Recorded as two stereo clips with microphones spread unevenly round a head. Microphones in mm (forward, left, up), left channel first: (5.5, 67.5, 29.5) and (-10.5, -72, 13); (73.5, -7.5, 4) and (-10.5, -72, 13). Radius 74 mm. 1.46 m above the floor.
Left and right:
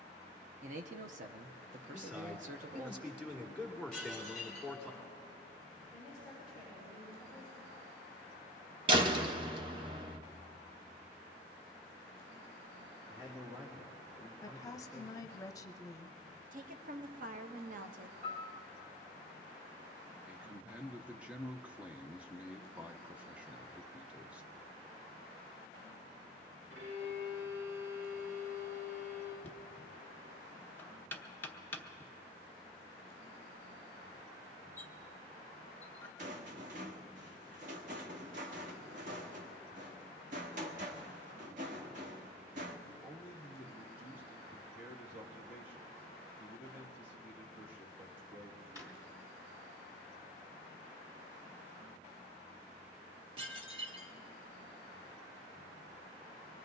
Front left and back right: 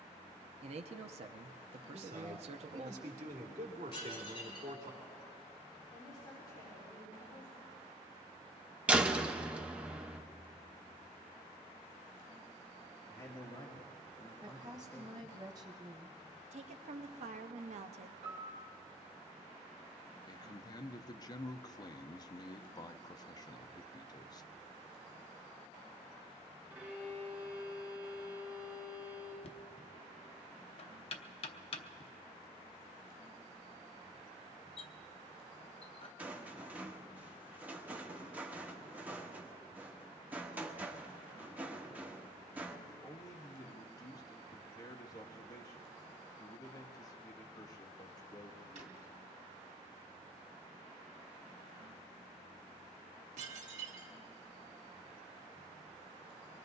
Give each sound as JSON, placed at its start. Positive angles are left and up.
{"t": 0.6, "sound": "a man speaking", "azimuth_deg": -135, "distance_m": 0.6}
{"t": 1.9, "sound": "a man speaking", "azimuth_deg": 180, "distance_m": 1.8}
{"t": 3.9, "sound": "dishes clattering", "azimuth_deg": 0, "distance_m": 5.5}
{"t": 5.9, "sound": "a woman speaking", "azimuth_deg": -15, "distance_m": 7.0}
{"t": 8.9, "sound": "a door slam", "azimuth_deg": -90, "distance_m": 0.7}
{"t": 13.1, "sound": "a man speaking", "azimuth_deg": -20, "distance_m": 1.9}
{"t": 14.4, "sound": "a woman speaking", "azimuth_deg": 150, "distance_m": 0.7}
{"t": 16.5, "sound": "a woman speaking", "azimuth_deg": -125, "distance_m": 0.9}
{"t": 18.2, "sound": "a piano", "azimuth_deg": -125, "distance_m": 2.0}
{"t": 20.3, "sound": "a man speaking", "azimuth_deg": -10, "distance_m": 0.6}
{"t": 26.7, "sound": "a violin", "azimuth_deg": -70, "distance_m": 6.0}
{"t": 29.4, "sound": "knocking", "azimuth_deg": 5, "distance_m": 0.8}
{"t": 36.2, "sound": "a rattle", "azimuth_deg": -80, "distance_m": 1.1}
{"t": 42.9, "sound": "a man speaking", "azimuth_deg": -15, "distance_m": 1.9}
{"t": 48.8, "sound": "a drawer", "azimuth_deg": -170, "distance_m": 2.0}
{"t": 53.4, "sound": "dishes clattering", "azimuth_deg": -150, "distance_m": 1.5}